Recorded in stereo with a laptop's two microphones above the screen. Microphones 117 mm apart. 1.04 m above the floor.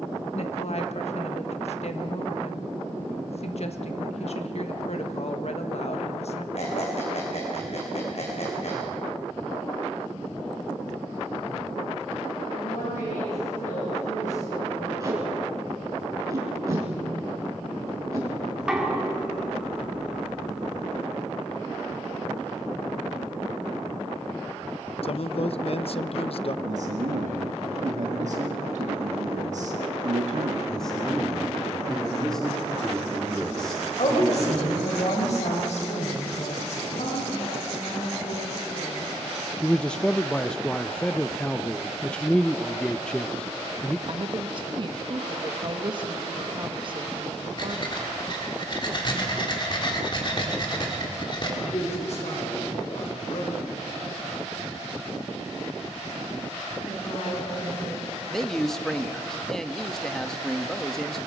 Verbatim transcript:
Nikolai pretended to be standing over him, suggesting that he should hear the protocol read aloud in the center. Some of those men sometimes don't. Zelina, who had listened to the conference, returned as Zelina, who had listened to it for years. Oh, yes, the one He was discovered by a squad of federal cavalry, which immediately gave chase. And he all those people while listening to the conversation with the farmer. They used springers and used to have spring bows in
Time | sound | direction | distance
0.3 | a woman speaking | 60° left (ahead or behind) | 1.3 m
6.5 | a squeak | 65° left (ahead or behind) | 3.5 m
12.6 | a woman speaking | 85° left | 5.5 m
15.0 | tape being pulled | 30° right (ahead or behind) | 7.5 m
18.6 | knocking | 10° right (ahead or behind) | 2 m
25.0 | a man speaking | 55° left (ahead or behind) | 0.5 m
26.6 | a man speaking | 80° right | 1.7 m
30.7 | a man speaking | 5° left (ahead or behind) | 2.5 m
34.0 | a woman speaking | 70° left (ahead or behind) | 4.5 m
36.9 | a woman speaking | 90° left | 9 m
39.6 | a man speaking | 10° left (ahead or behind) | 0.6 m
44.1 | a woman speaking | 45° right (ahead or behind) | 1.3 m
47.6 | breathing | 40° left (ahead or behind) | 2 m
51.6 | a man speaking | 70° left (ahead or behind) | 4.5 m
56.8 | a woman speaking | 85° left | 10 m
58.3 | a man speaking | 5° left (ahead or behind) | 1.1 m